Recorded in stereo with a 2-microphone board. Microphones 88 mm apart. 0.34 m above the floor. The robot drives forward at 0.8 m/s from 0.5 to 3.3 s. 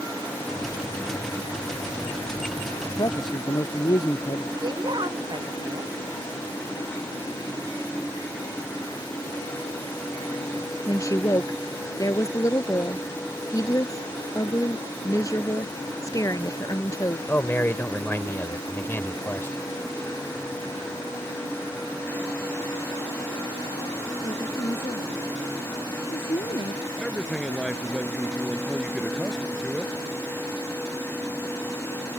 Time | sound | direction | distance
2.8 | a man speaking | 50° left (ahead or behind) | ?
4.6 | a woman speaking | 50° right (ahead or behind) | ?
10.9 | a woman speaking | 35° left (ahead or behind) | ?
17.3 | a man speaking | 25° left (ahead or behind) | ?
24.2 | a woman speaking | 70° left (ahead or behind) | ?
27.0 | a man speaking | 5° left (ahead or behind) | ?